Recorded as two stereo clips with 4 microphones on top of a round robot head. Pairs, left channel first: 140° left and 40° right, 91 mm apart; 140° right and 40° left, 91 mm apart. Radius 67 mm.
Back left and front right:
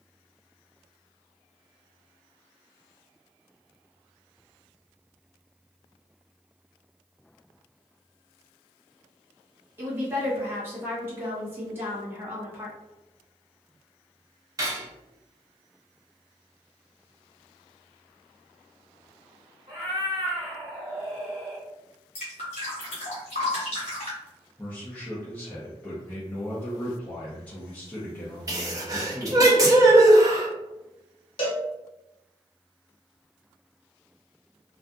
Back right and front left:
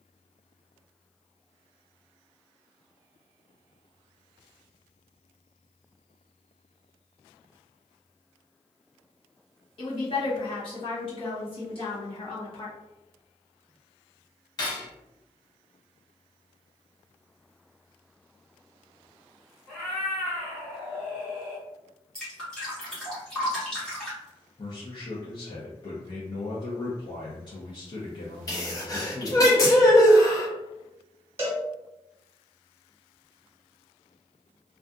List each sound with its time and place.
9.8 s a woman speaking: 105° right, 1.2 m
14.6 s cutlery clinking: 95° right, 0.6 m
19.7 s a cat meowing: 80° right, 1.2 m
22.1 s dripping: 140° left, 0.9 m
24.6 s a man speaking: 150° right, 0.7 m
28.5 s a sneeze: 90° right, 1.0 m
31.4 s a cowbell: 105° left, 0.8 m